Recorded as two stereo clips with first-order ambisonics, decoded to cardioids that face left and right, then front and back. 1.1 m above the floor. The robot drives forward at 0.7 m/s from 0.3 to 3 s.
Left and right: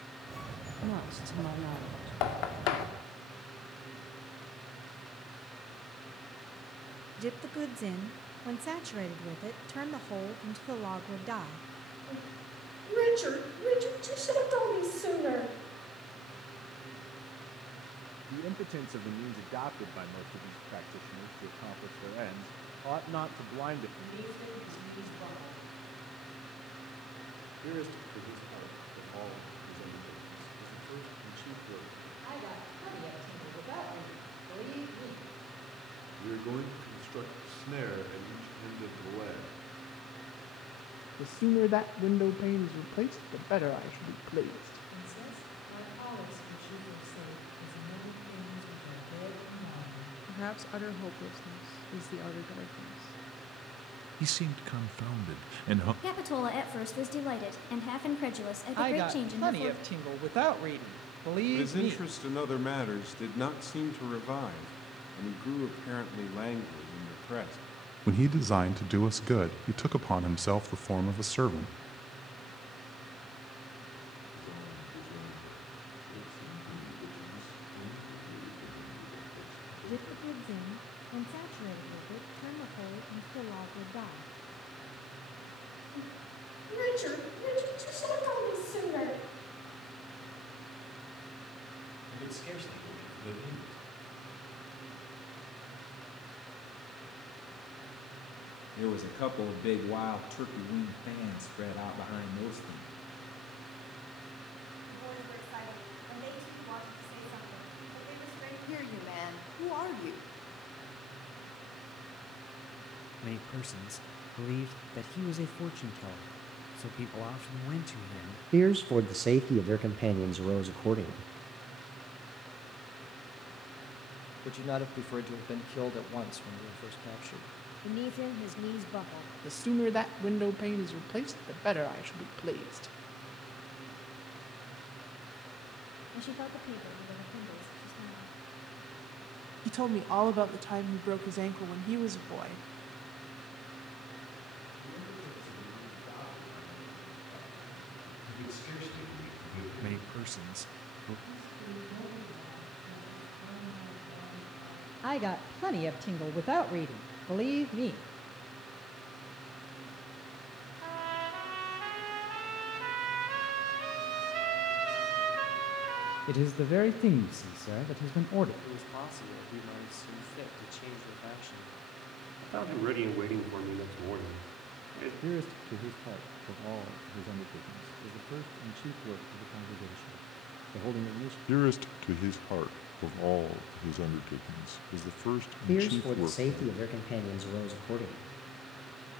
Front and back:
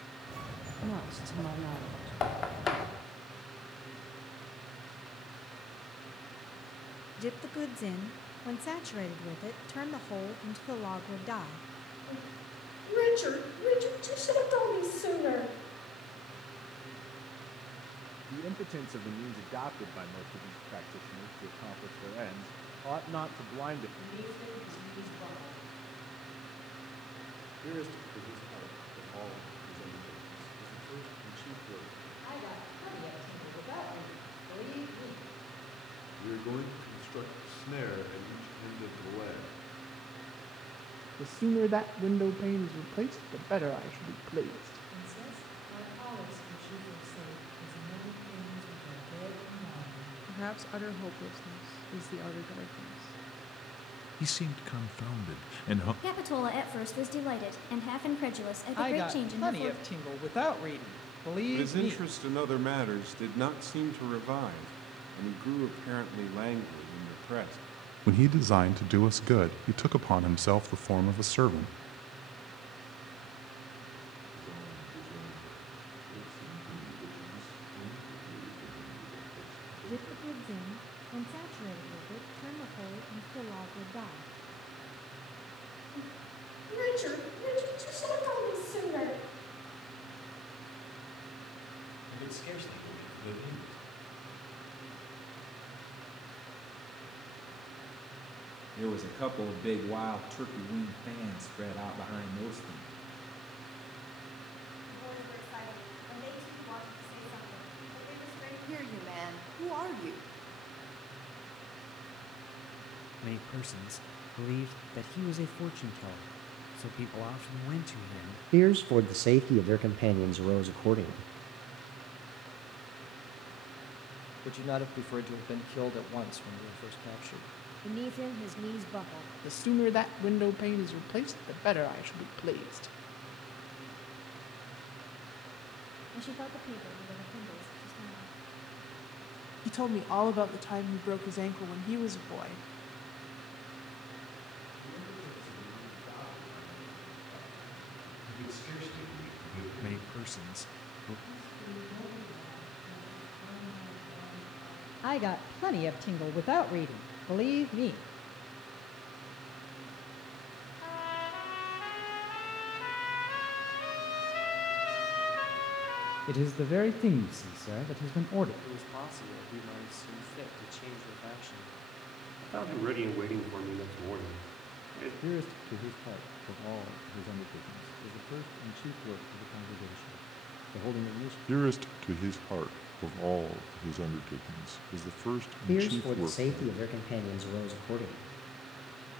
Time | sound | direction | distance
0.8 | a woman speaking | 95° right | 1.2 m
2.2 | knocking | 60° left | 2.5 m
7.2 | a woman speaking | 40° right | 0.7 m
12.1 | a woman speaking | 15° right | 5 m
18.3 | a man speaking | 115° right | 0.7 m
24.0 | a woman speaking | 50° right | 7 m
27.6 | a man speaking | 110° right | 3 m
32.2 | a woman speaking | 30° right | 4.5 m
36.2 | a man speaking | 35° right | 3 m
41.2 | a woman speaking | 105° left | 0.8 m
44.9 | a woman speaking | 95° left | 5 m
50.3 | a woman speaking | 60° left | 0.7 m
54.2 | a man speaking | 60° right | 0.5 m
56.0 | a woman speaking | 40° left | 1.9 m
58.8 | a woman speaking | 75° right | 1.2 m
61.5 | a man speaking | 155° left | 1.6 m
68.1 | a man speaking | 175° right | 0.6 m
74.3 | a man speaking | 105° left | 2.5 m
79.8 | a woman speaking | 95° left | 1.2 m
85.9 | a woman speaking | 55° left | 9.5 m
92.1 | a man speaking | 5° left | 4.5 m
98.8 | a man speaking | 95° left | 2 m
104.9 | a woman speaking | 50° right | 8.5 m
108.7 | a woman speaking | 110° left | 2.5 m
113.2 | a man speaking | 35° left | 0.5 m
118.5 | a man speaking | 160° right | 0.6 m
124.5 | a man speaking | 35° left | 1.2 m
127.8 | a woman speaking | 100° left | 0.8 m
129.4 | a woman speaking | straight ahead | 1.1 m
136.1 | a woman speaking | 85° left | 1.8 m
139.7 | a woman speaking | 50° right | 1.2 m
144.8 | a man speaking | 35° left | 5.5 m
148.3 | a man speaking | 75° left | 9.5 m
149.8 | a man speaking | 60° right | 1.1 m
151.3 | a woman speaking | 55° right | 8 m
155.0 | a woman speaking | straight ahead | 0.7 m
160.8 | a trumpet | 40° right | 4.5 m
166.3 | a man speaking | 70° left | 0.9 m
168.6 | a man speaking | 60° left | 1.9 m
172.4 | a man speaking | 115° right | 3.5 m
175.2 | a man speaking | 40° right | 0.8 m
181.5 | a man speaking | 100° left | 0.6 m
185.7 | a man speaking | 50° left | 1.4 m